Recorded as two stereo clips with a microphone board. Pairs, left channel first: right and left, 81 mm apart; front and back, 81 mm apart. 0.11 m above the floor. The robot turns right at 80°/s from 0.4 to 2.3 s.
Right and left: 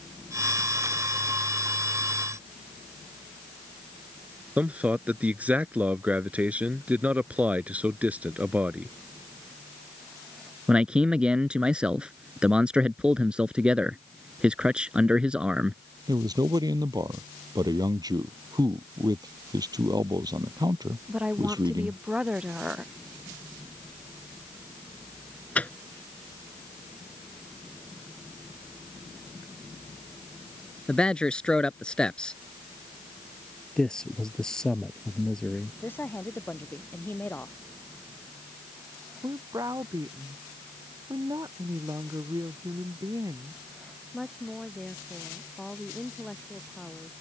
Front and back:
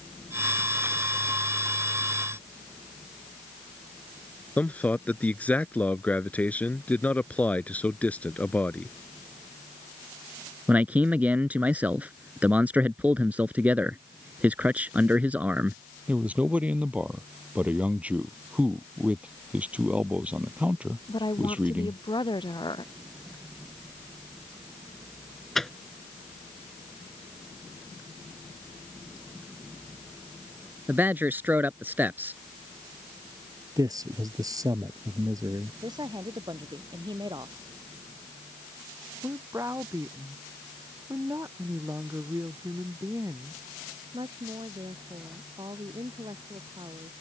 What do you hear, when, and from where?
4.6 s a man speaking: 45° left
10.7 s a man speaking: 145° left
16.1 s a man speaking: 110° left
21.1 s a woman speaking: 15° left
25.6 s a microwave: 80° right
30.9 s a man speaking: 155° right
33.8 s a man speaking: 170° right
35.8 s a woman speaking: 155° right
39.2 s a woman speaking: 130° left
44.1 s a woman speaking: straight behind